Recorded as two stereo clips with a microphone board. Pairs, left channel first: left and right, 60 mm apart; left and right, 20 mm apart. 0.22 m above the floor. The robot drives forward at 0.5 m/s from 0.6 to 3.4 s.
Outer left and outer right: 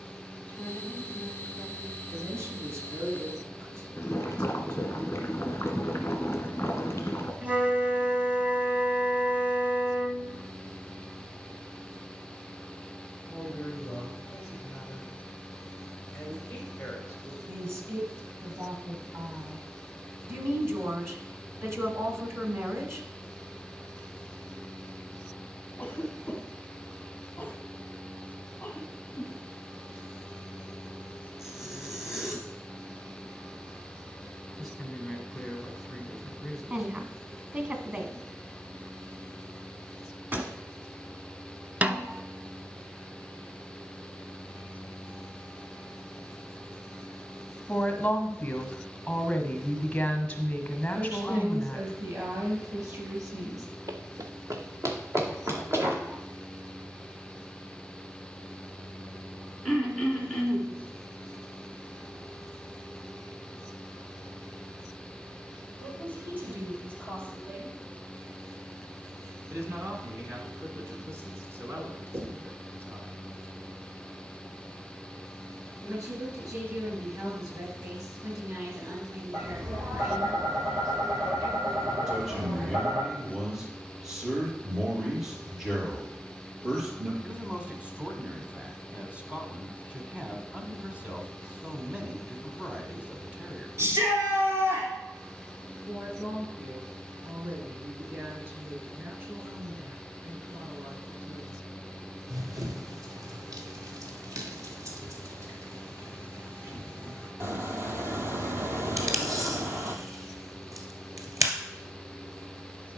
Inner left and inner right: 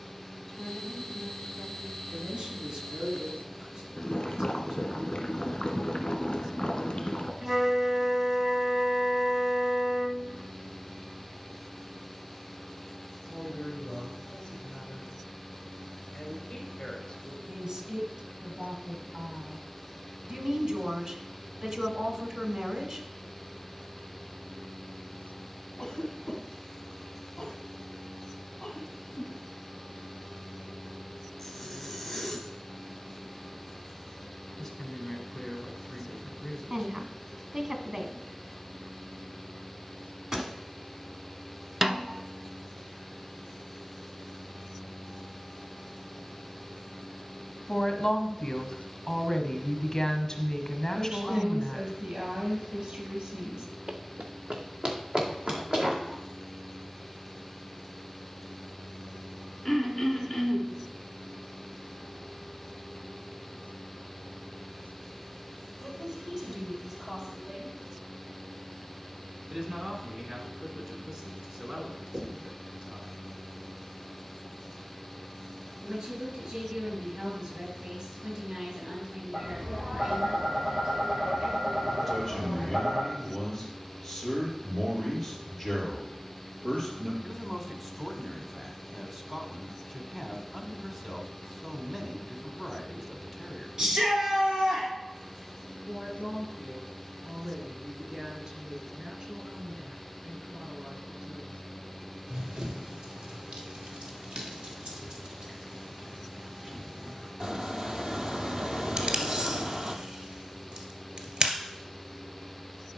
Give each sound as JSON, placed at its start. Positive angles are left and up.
{"t": 0.5, "sound": "a woman speaking", "side_deg": 30, "distance_m": 1.3}
{"t": 2.1, "sound": "a man speaking", "side_deg": -50, "distance_m": 2.0}
{"t": 4.0, "sound": "boiling", "side_deg": 45, "distance_m": 1.3}
{"t": 7.4, "sound": "a flute", "side_deg": -25, "distance_m": 0.7}
{"t": 13.2, "sound": "a woman speaking", "side_deg": 20, "distance_m": 3.5}
{"t": 17.5, "sound": "a woman speaking", "side_deg": -45, "distance_m": 1.7}
{"t": 20.3, "sound": "a woman speaking", "side_deg": -45, "distance_m": 1.6}
{"t": 25.8, "sound": "a cough", "side_deg": 30, "distance_m": 1.5}
{"t": 31.4, "sound": "a zipper", "side_deg": -5, "distance_m": 1.6}
{"t": 34.6, "sound": "a man speaking", "side_deg": 5, "distance_m": 1.4}
{"t": 36.7, "sound": "a woman speaking", "side_deg": -35, "distance_m": 1.7}
{"t": 40.3, "sound": "a pop", "side_deg": -35, "distance_m": 1.2}
{"t": 41.8, "sound": "a snare drum", "side_deg": -25, "distance_m": 0.7}
{"t": 47.7, "sound": "a woman speaking", "side_deg": 20, "distance_m": 1.5}
{"t": 50.9, "sound": "a woman speaking", "side_deg": -65, "distance_m": 4.0}
{"t": 53.9, "sound": "running footsteps", "side_deg": -75, "distance_m": 0.8}
{"t": 59.6, "sound": "throat clearing", "side_deg": -5, "distance_m": 2.5}
{"t": 65.8, "sound": "a woman speaking", "side_deg": -35, "distance_m": 4.5}
{"t": 69.5, "sound": "a man speaking", "side_deg": -45, "distance_m": 2.5}
{"t": 72.1, "sound": "knocking", "side_deg": -80, "distance_m": 4.0}
{"t": 75.8, "sound": "a woman speaking", "side_deg": -60, "distance_m": 4.5}
{"t": 79.3, "sound": "tapping", "side_deg": -75, "distance_m": 5.0}
{"t": 82.1, "sound": "a man speaking", "side_deg": -10, "distance_m": 4.5}
{"t": 87.2, "sound": "a man speaking", "side_deg": -20, "distance_m": 1.4}
{"t": 93.8, "sound": "a shout", "side_deg": -50, "distance_m": 3.0}
{"t": 95.9, "sound": "a woman speaking", "side_deg": -50, "distance_m": 3.0}
{"t": 102.3, "sound": "running footsteps", "side_deg": -75, "distance_m": 2.0}
{"t": 107.4, "sound": "a squeak", "side_deg": -45, "distance_m": 0.8}
{"t": 109.0, "sound": "tape being pulled", "side_deg": -65, "distance_m": 1.7}